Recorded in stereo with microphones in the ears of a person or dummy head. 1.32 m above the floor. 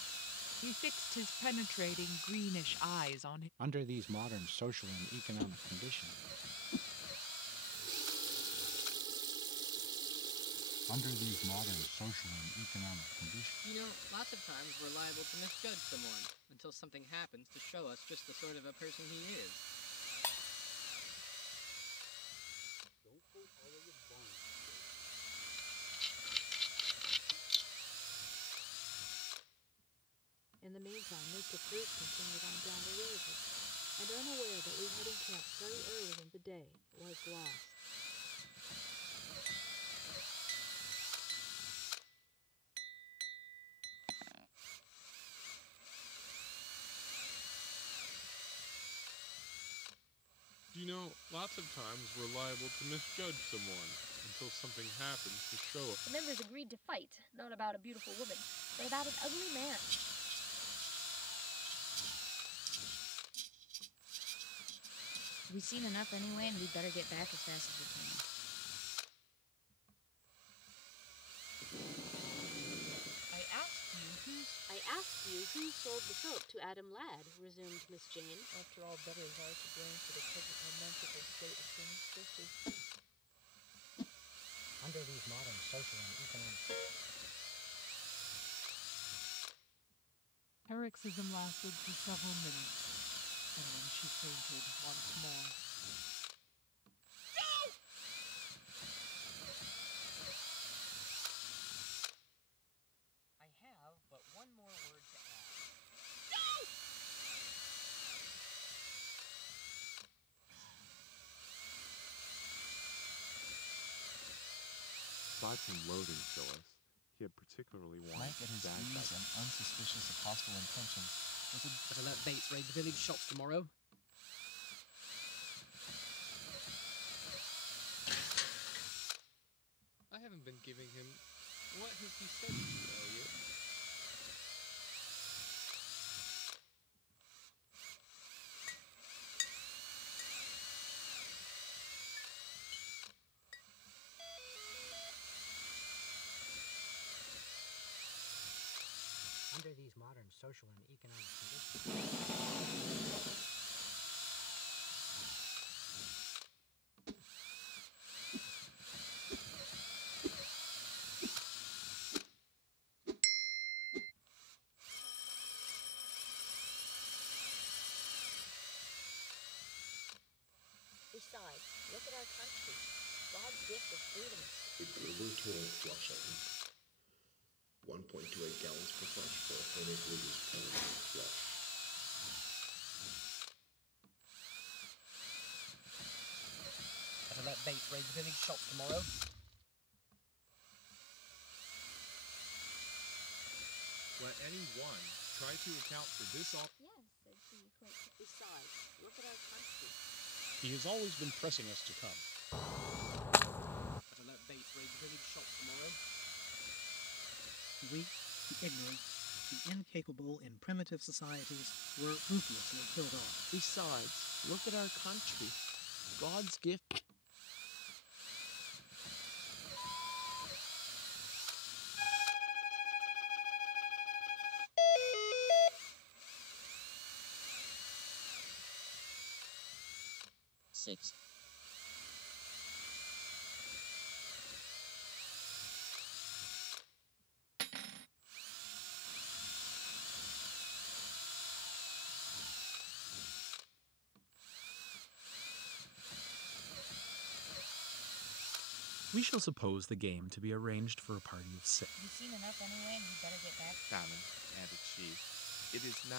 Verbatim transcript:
He fixed his penetrating greenish eyes on him. Under these modern social and economic conditions. Under these modern social and economic conditions. You know, lots of times we're liable to misjudge someone until something happens to show us just the sort of a person he is. Don't go all over the barn. In the meantime, Mister Fruit continued on down the river, and unaware that we had encamped very early in the day, was lost. You know, lots of times we're liable to misjudge someone until something happens to show us. The members agreed to fight, not about a beautiful woman, but about an ugly man. We've seen enough anyway, and we'd better get back as fast as we can. I asked you who's... I asked you who sold the soap to Adam Ladd, resumed Miss Jane. After all, beggars are to blame for the present lamentable state of things, just as... Under these modern social and economic... Paroxysm lasted for several minutes. And then she fainted once more. No! I have but one more word to add. No! Aside from loathing Phyllis, he had particularly wanted to his views and unsuspicious of hostile intentions. Better let Bates raid the village shops tomorrow. I haven't been giving him... What has he said to you, Elliot? Under these modern social and economic conditions. Besides, look at our country. God's gift of freedom. A global total flush, I think. one point two eight gallons per flush for a clinically used permanent flush. Better let Bates raid the village shops tomorrow. Let any one try to account for this all. Yes, said she, quick. Besides, look at our country. He has always been pressing us to come. Better let Bates raid the village shops tomorrow. The weak, the ignorant, the incapable in primitive societies were ruthlessly killed off. Besides, look at our country. God's gift. Six. We shall suppose the game to be arranged for a party of six. You've seen enough anyway, and we better get back. Salmon, added she, it is not...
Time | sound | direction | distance
0.6 | a woman speaking | 65° left (ahead or behind) | ?
3.6 | a man speaking | 50° right (ahead or behind) | ?
5.4 | a whoosh | 85° left | ?
7.6 | a running tap | 25° right (ahead or behind) | ?
10.9 | a man speaking | 20° left (ahead or behind) | ?
13.6 | a man speaking | 70° left (ahead or behind) | ?
20.2 | breaking glass | 10° left (ahead or behind) | ?
23.0 | a man speaking | 45° left (ahead or behind) | ?
25.6 | breathing | centre (ahead or behind) | ?
30.6 | a woman speaking | centre (ahead or behind) | ?
37.5 | a clink | 35° right (ahead or behind) | ?
44.1 | a dropped coin | 30° right (ahead or behind) | ?
50.7 | a man speaking | 5° right (ahead or behind) | ?
56.1 | a woman speaking | 15° right (ahead or behind) | ?
59.9 | writing | 50° right (ahead or behind) | ?
65.5 | a woman speaking | 45° left (ahead or behind) | ?
71.6 | tape being pulled | 20° left (ahead or behind) | ?
73.3 | a woman speaking | 55° left (ahead or behind) | ?
74.7 | a woman speaking | centre (ahead or behind) | ?
78.5 | a woman speaking | 35° right (ahead or behind) | ?
82.7 | a whoosh | 20° left (ahead or behind) | ?
84.8 | a man speaking | 30° right (ahead or behind) | ?
86.7 | a piano | 35° left (ahead or behind) | ?
90.7 | a woman speaking | 40° left (ahead or behind) | ?
97.3 | a shout | 60° right (ahead or behind) | ?
103.4 | a man speaking | centre (ahead or behind) | ?
106.3 | a shout | 60° right (ahead or behind) | ?
110.5 | an explosion | 80° right | ?
115.3 | a man speaking | 75° left (ahead or behind) | ?
118.2 | a man speaking | 30° left (ahead or behind) | ?
121.9 | a man speaking | 65° left (ahead or behind) | ?
128.1 | crushing | 50° left (ahead or behind) | ?
130.1 | a man speaking | 40° left (ahead or behind) | ?
132.5 | an explosion | 55° right (ahead or behind) | ?
138.7 | a clink | 85° left | ?
144.2 | a doorbell | 5° right (ahead or behind) | ?
149.5 | a man speaking | 70° left (ahead or behind) | ?
151.7 | tape being pulled | 10° left (ahead or behind) | ?
157.1 | a whoosh | 65° right (ahead or behind) | ?
163.2 | a bell | 75° right (ahead or behind) | ?
164.9 | a bell | 20° left (ahead or behind) | ?
171.1 | a woman speaking | centre (ahead or behind) | ?
174.8 | a toilet flushing | 45° right (ahead or behind) | ?
180.7 | a whoosh | 5° left (ahead or behind) | ?
187.3 | a man speaking | 20° right (ahead or behind) | ?
188.9 | a pop | 35° right (ahead or behind) | ?
194.2 | a man speaking | 70° right (ahead or behind) | ?
196.8 | a woman speaking | 20° left (ahead or behind) | ?
198.2 | a woman speaking | 70° left (ahead or behind) | ?
200.6 | a man speaking | 35° right (ahead or behind) | ?
202.5 | a splash | 10° left (ahead or behind) | ?
204.1 | a man speaking | 70° left (ahead or behind) | ?
207.8 | a man speaking | 60° left (ahead or behind) | ?
213.5 | a woman speaking | 80° left | ?
216.9 | writing | 30° left (ahead or behind) | ?
219.8 | a flute | 10° left (ahead or behind) | ?
222.0 | a violin | 45° left (ahead or behind) | ?
224.8 | a doorbell | 35° left (ahead or behind) | ?
230.7 | a man speaking | 30° right (ahead or behind) | ?
237.6 | cutlery clinking | 65° right (ahead or behind) | ?
249.1 | a man speaking | 75° right (ahead or behind) | ?
252.0 | a woman speaking | 50° right (ahead or behind) | ?
253.9 | a man speaking | 75° left (ahead or behind) | ?